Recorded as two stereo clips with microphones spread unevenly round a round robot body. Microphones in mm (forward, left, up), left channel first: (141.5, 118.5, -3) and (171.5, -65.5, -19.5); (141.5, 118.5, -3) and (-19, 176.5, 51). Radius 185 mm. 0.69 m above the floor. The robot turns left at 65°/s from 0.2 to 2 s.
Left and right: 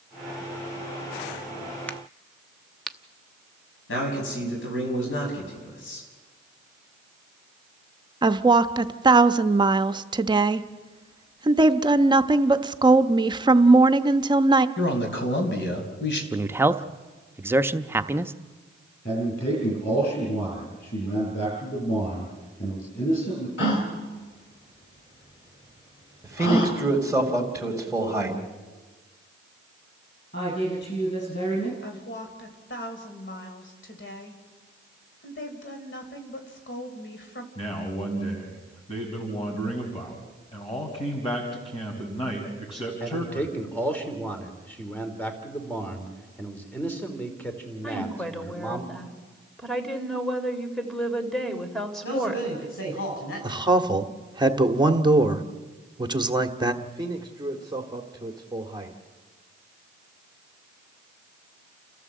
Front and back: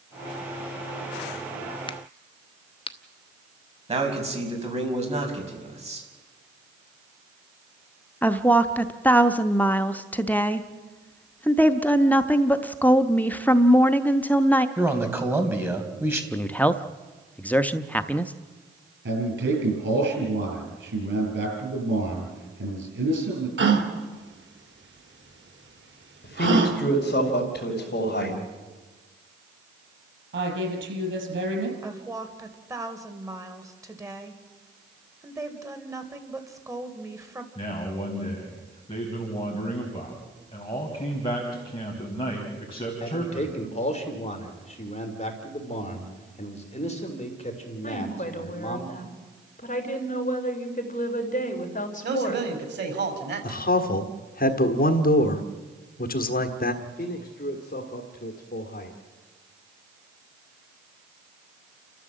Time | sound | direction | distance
1.9 | a crack | 15° left | 1.0 m
3.9 | a man speaking | 105° left | 6 m
8.2 | a woman speaking | 50° right | 0.7 m
14.8 | a man speaking | 80° left | 4 m
16.3 | a man speaking | 30° right | 0.6 m
19.1 | a man speaking | 160° left | 8 m
23.6 | a gasp | 150° left | 2.5 m
26.2 | a man speaking | straight ahead | 3.5 m
30.3 | a woman speaking | 165° left | 4.5 m
31.8 | a woman speaking | 85° left | 3 m
37.5 | a man speaking | 35° left | 4 m
43.0 | a man speaking | 20° left | 3 m
47.8 | a woman speaking | 10° left | 3.5 m
52.0 | a man speaking | 140° left | 3.5 m
53.4 | a man speaking | 15° right | 1.7 m
56.8 | a man speaking | 15° right | 2 m